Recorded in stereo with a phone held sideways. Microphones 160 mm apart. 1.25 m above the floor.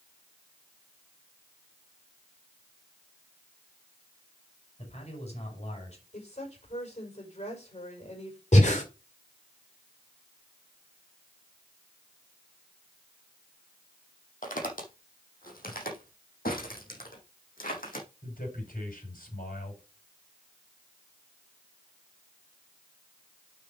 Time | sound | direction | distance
4.8 | a man speaking | 45° left (ahead or behind) | 5.5 m
6.1 | a woman speaking | 50° left (ahead or behind) | 5 m
8.5 | breathing | 50° left (ahead or behind) | 2.5 m
14.4 | footsteps | 65° left (ahead or behind) | 3.5 m
18.2 | a man speaking | 70° left (ahead or behind) | 6 m